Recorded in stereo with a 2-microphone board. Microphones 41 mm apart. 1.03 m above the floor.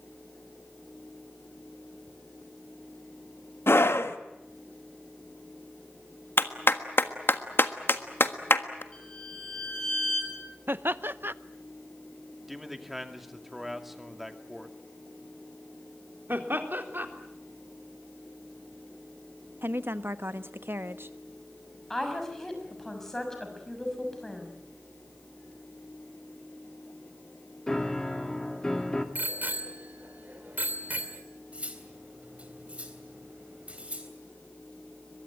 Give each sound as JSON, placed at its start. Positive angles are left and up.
{"t": 3.7, "sound": "a scream", "side_deg": 70, "distance_m": 1.8}
{"t": 6.4, "sound": "a clap", "side_deg": 60, "distance_m": 1.5}
{"t": 8.9, "sound": "a violin", "side_deg": 20, "distance_m": 7.5}
{"t": 10.7, "sound": "laughter", "side_deg": -55, "distance_m": 0.8}
{"t": 12.5, "sound": "a man speaking", "side_deg": -5, "distance_m": 2.0}
{"t": 16.3, "sound": "laughter", "side_deg": -50, "distance_m": 3.5}
{"t": 19.6, "sound": "a woman speaking", "side_deg": -55, "distance_m": 1.2}
{"t": 21.9, "sound": "a woman speaking", "side_deg": 5, "distance_m": 6.5}
{"t": 27.7, "sound": "a piano", "side_deg": 15, "distance_m": 2.5}
{"t": 29.1, "sound": "a bicycle bell", "side_deg": -45, "distance_m": 3.0}
{"t": 31.5, "sound": "cutlery clinking", "side_deg": -30, "distance_m": 3.5}